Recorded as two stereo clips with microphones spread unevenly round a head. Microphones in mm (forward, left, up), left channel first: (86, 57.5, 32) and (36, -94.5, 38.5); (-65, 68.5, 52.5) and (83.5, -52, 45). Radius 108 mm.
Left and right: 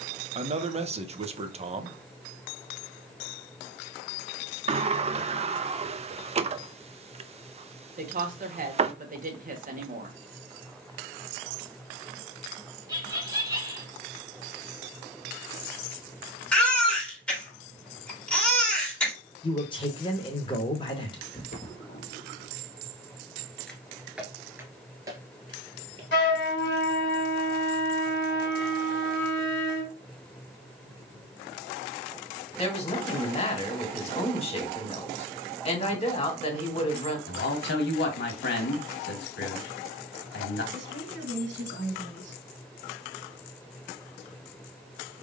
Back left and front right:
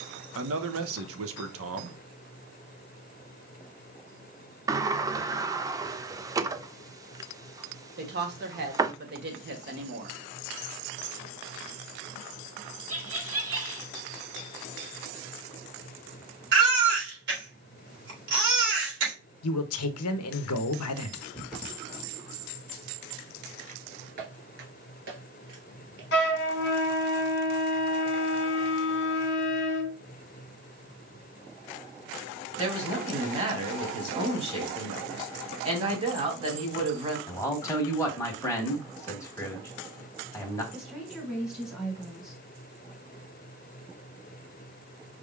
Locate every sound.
0.3 s a man speaking: 55° right, 0.9 m
4.7 s a sliding door: 95° right, 0.6 m
8.0 s a woman speaking: 75° right, 1.4 m
12.9 s laughter: 40° right, 4 m
16.5 s a baby crying: 10° right, 3.5 m
19.4 s a man speaking: 140° left, 0.7 m
21.3 s footsteps: 50° left, 1.8 m; by 26.9 s 70° right, 2.5 m
26.1 s a flute: 110° left, 1.4 m
32.6 s a woman speaking: 20° left, 2.5 m
37.3 s a man speaking: 65° left, 1.4 m
40.7 s a woman speaking: 125° right, 1.8 m